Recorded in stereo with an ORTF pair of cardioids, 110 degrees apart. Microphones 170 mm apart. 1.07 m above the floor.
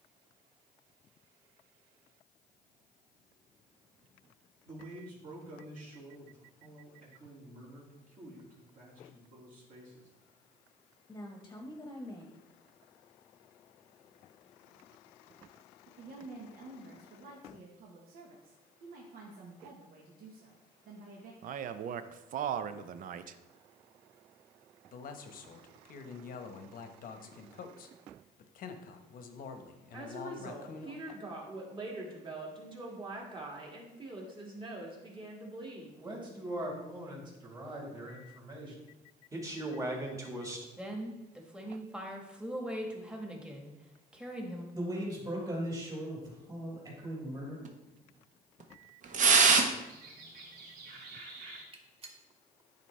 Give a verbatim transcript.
The waves broke on this shore with a hollow, echoing murmur peculiar to vast enclosed spaces. Now tell me that I may. If the young man in Elmhurst would like to be of public service, he might find some better way to do so than by evading. I have worked far into the night. The lesser sort appeared in yellow and black dogskin coats, but Kennicott was lordly and As a long result, raccoon. Peter got what later developed into a black eye, and Felix's nose began to bleed. Whence do our opponents derive their information? Hitch your wagon to us. Then the flaming fire flew away to heaven again, carrying him. The waves broke on this shore with a hollow, echoing murmur.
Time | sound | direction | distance
4.7 | a man speaking | 50° right | 2.5 m
11.1 | a woman speaking | 15° left | 1.1 m
15.9 | a woman speaking | 65° right | 1.2 m
21.4 | a man speaking | 55° right | 0.5 m
24.9 | a man speaking | 55° left | 1.0 m
29.9 | a woman speaking | 30° right | 2.0 m
36.0 | a man speaking | 30° right | 3 m
39.3 | a man speaking | 20° right | 1.7 m
40.8 | a woman speaking | 5° right | 1.4 m
44.7 | a man speaking | 25° right | 3.5 m
47.6 | a splash | 50° right | 0.9 m
49.9 | a bird | 65° right | 3.5 m
51.7 | a gunshot | 35° right | 1.2 m